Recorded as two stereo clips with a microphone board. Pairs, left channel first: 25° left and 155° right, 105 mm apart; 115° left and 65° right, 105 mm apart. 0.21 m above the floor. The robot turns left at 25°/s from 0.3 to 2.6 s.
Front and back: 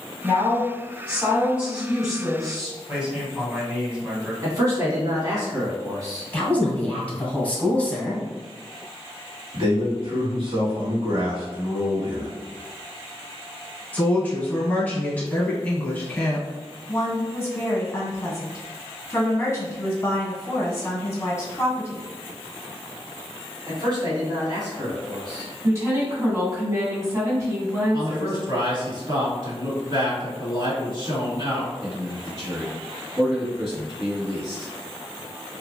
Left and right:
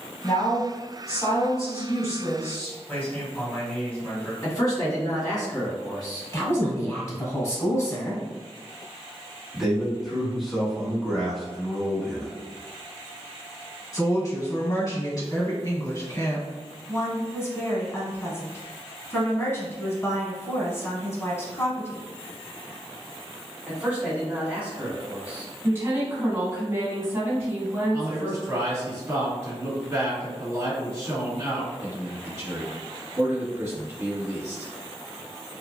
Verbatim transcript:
Now, silence is useless. Place me upon my knees, Margaret. At first I did not ask her, of course. That was not the act of the whole school, sir. David threw himself on the grass and rolled in. Soldiers were marching into every English camp. One was very unpleasant, from a merchant who was buying a forest on his wife's property. At first I did not ask her, of course. Lieutenant Colonel commanding seventeen Lancers. On the first rise, he stopped and looked back at the light which shone out. Gentlemen of the jury, order the prisoner to be released.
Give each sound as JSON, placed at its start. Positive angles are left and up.
{"t": 0.2, "sound": "a woman speaking", "azimuth_deg": 160, "distance_m": 1.7}
{"t": 2.9, "sound": "a man speaking", "azimuth_deg": 145, "distance_m": 1.5}
{"t": 4.4, "sound": "a man speaking", "azimuth_deg": 155, "distance_m": 1.5}
{"t": 6.3, "sound": "a woman speaking", "azimuth_deg": 85, "distance_m": 1.1}
{"t": 9.5, "sound": "a man speaking", "azimuth_deg": -160, "distance_m": 1.7}
{"t": 13.9, "sound": "a woman speaking", "azimuth_deg": 85, "distance_m": 1.4}
{"t": 16.9, "sound": "a woman speaking", "azimuth_deg": 65, "distance_m": 1.2}
{"t": 23.7, "sound": "a man speaking", "azimuth_deg": -140, "distance_m": 1.9}
{"t": 25.6, "sound": "a woman speaking", "azimuth_deg": -120, "distance_m": 1.8}
{"t": 27.9, "sound": "a man speaking", "azimuth_deg": -130, "distance_m": 1.9}
{"t": 31.8, "sound": "a man speaking", "azimuth_deg": -125, "distance_m": 1.8}